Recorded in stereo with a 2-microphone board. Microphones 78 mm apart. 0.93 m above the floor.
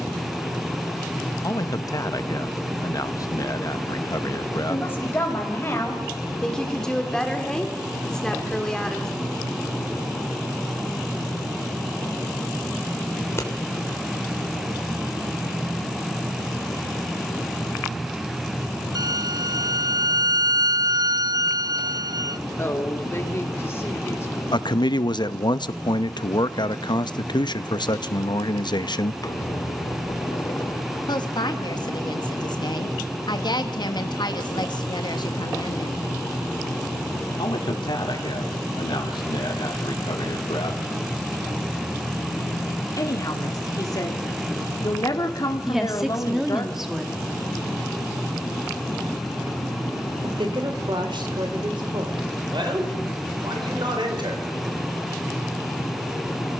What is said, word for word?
I'll wake up Dad, I guess. Announced Ned after recovering his breath. You must be done by now. Think you could do it better, Hank? Snapped Curly Adams. A committee was at once appointed to work out a constitution for such an organization. Close by here, City Gate said to stay. I gagged him and tied his legs together as you come in. I'll make a tat, I guess, announced Ned after recovering his breath. Anyhow, miss, he said, you'll never come from there alone. Yes, six million this would. Thinking of flush, go to these books. Well, why did you not enter?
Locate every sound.
1.4 s a man speaking: 50° left (ahead or behind), 0.9 m
4.7 s a woman speaking: 30° left (ahead or behind), 5.5 m
6.4 s a woman speaking: 10° left (ahead or behind), 2 m
13.2 s scissors: 35° left (ahead or behind), 3 m
18.9 s a violin: 55° right (ahead or behind), 0.8 m
22.6 s a woman speaking: 30° left (ahead or behind), 3 m
24.5 s a man speaking: 70° left (ahead or behind), 0.7 m
29.2 s a squeak: 55° left (ahead or behind), 1.6 m
31.1 s a woman speaking: 65° left (ahead or behind), 1.4 m
37.4 s a man speaking: 75° left (ahead or behind), 3 m
43.0 s a woman speaking: 50° left (ahead or behind), 2 m
45.7 s a woman speaking: 5° right (ahead or behind), 2 m
50.2 s a woman speaking: 75° right (ahead or behind), 3 m
52.5 s a man speaking: 75° right (ahead or behind), 3.5 m